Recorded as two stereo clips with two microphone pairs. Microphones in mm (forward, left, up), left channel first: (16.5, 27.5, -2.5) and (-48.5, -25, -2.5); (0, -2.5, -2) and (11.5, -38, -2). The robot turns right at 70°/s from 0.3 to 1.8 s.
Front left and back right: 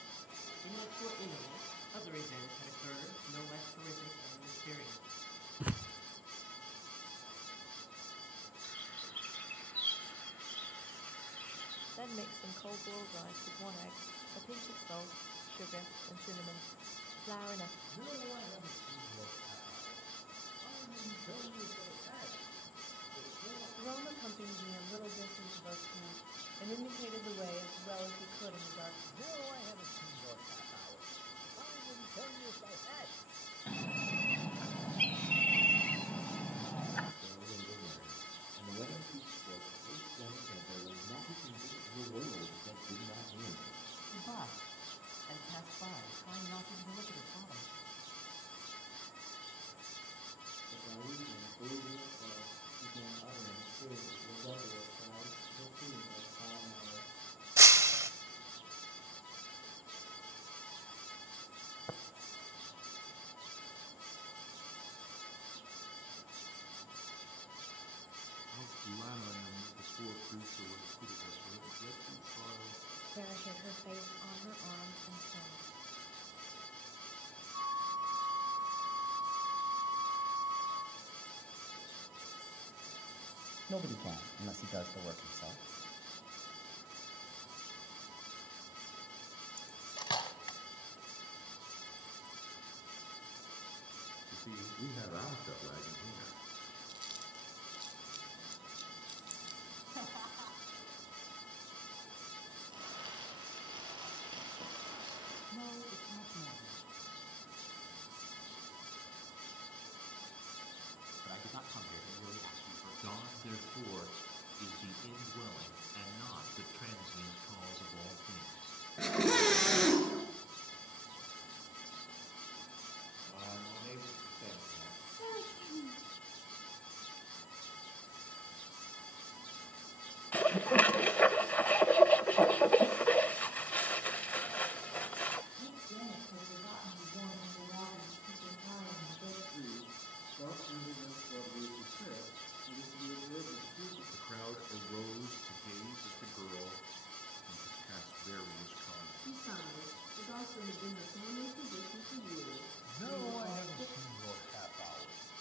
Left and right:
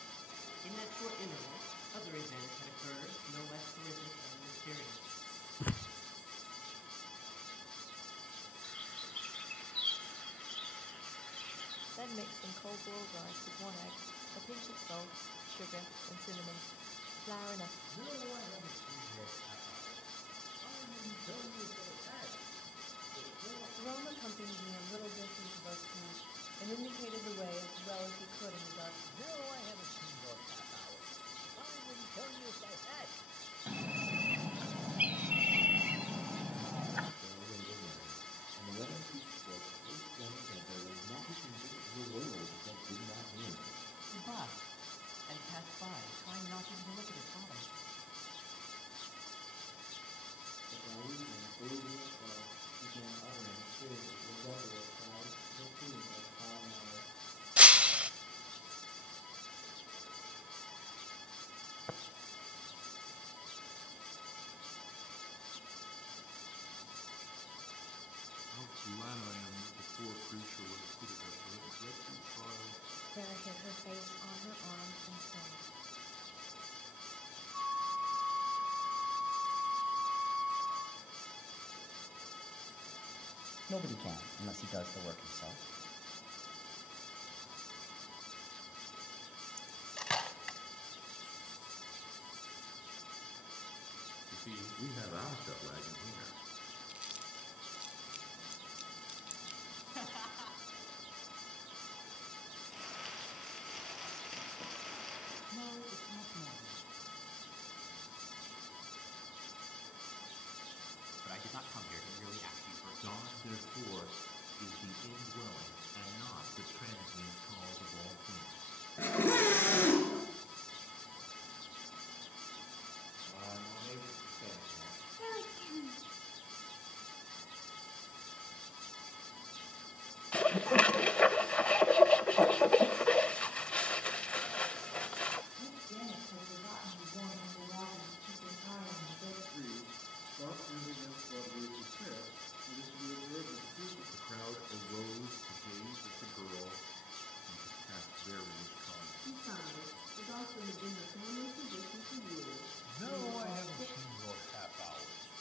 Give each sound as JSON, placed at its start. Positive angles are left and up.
{"t": 0.6, "sound": "a man speaking", "azimuth_deg": 25, "distance_m": 2.5}
{"t": 5.6, "sound": "tearing paper", "azimuth_deg": 145, "distance_m": 0.8}
{"t": 8.6, "sound": "a bird", "azimuth_deg": 90, "distance_m": 1.7}
{"t": 12.0, "sound": "a woman speaking", "azimuth_deg": 95, "distance_m": 0.9}
{"t": 17.8, "sound": "a man speaking", "azimuth_deg": -100, "distance_m": 5.5}
{"t": 23.8, "sound": "a woman speaking", "azimuth_deg": 155, "distance_m": 1.7}
{"t": 29.1, "sound": "a man speaking", "azimuth_deg": -145, "distance_m": 1.1}
{"t": 33.7, "sound": "a bird", "azimuth_deg": -35, "distance_m": 0.6}
{"t": 37.2, "sound": "a man speaking", "azimuth_deg": -80, "distance_m": 6.0}
{"t": 44.1, "sound": "a man speaking", "azimuth_deg": -5, "distance_m": 2.5}
{"t": 50.7, "sound": "a man speaking", "azimuth_deg": 170, "distance_m": 7.0}
{"t": 57.6, "sound": "breaking glass", "azimuth_deg": -105, "distance_m": 0.5}
{"t": 61.9, "sound": "tapping", "azimuth_deg": 50, "distance_m": 1.0}
{"t": 68.5, "sound": "a man speaking", "azimuth_deg": -170, "distance_m": 2.5}
{"t": 73.1, "sound": "a woman speaking", "azimuth_deg": 175, "distance_m": 1.3}
{"t": 77.5, "sound": "a flute", "azimuth_deg": -135, "distance_m": 2.0}
{"t": 83.7, "sound": "a man speaking", "azimuth_deg": 175, "distance_m": 1.3}
{"t": 89.6, "sound": "cutlery clinking", "azimuth_deg": 40, "distance_m": 1.1}
{"t": 94.3, "sound": "a man speaking", "azimuth_deg": -5, "distance_m": 4.0}
{"t": 96.9, "sound": "chewing", "azimuth_deg": -130, "distance_m": 1.9}
{"t": 100.0, "sound": "laughter", "azimuth_deg": -175, "distance_m": 1.9}
{"t": 102.7, "sound": "crumpling", "azimuth_deg": -160, "distance_m": 5.5}
{"t": 105.5, "sound": "a man speaking", "azimuth_deg": 85, "distance_m": 1.9}
{"t": 111.2, "sound": "a man speaking", "azimuth_deg": -140, "distance_m": 2.5}
{"t": 113.0, "sound": "a man speaking", "azimuth_deg": 125, "distance_m": 3.5}
{"t": 119.0, "sound": "a scream", "azimuth_deg": 125, "distance_m": 4.5}
{"t": 123.2, "sound": "a man speaking", "azimuth_deg": 140, "distance_m": 8.0}
{"t": 125.2, "sound": "a child speaking", "azimuth_deg": 45, "distance_m": 1.8}
{"t": 130.3, "sound": "dishes clattering", "azimuth_deg": 95, "distance_m": 0.7}
{"t": 135.6, "sound": "a woman speaking", "azimuth_deg": -145, "distance_m": 6.0}
{"t": 139.5, "sound": "a man speaking", "azimuth_deg": 5, "distance_m": 5.0}
{"t": 144.1, "sound": "a man speaking", "azimuth_deg": 120, "distance_m": 3.0}
{"t": 149.2, "sound": "a woman speaking", "azimuth_deg": -55, "distance_m": 3.0}
{"t": 152.8, "sound": "a man speaking", "azimuth_deg": 70, "distance_m": 1.7}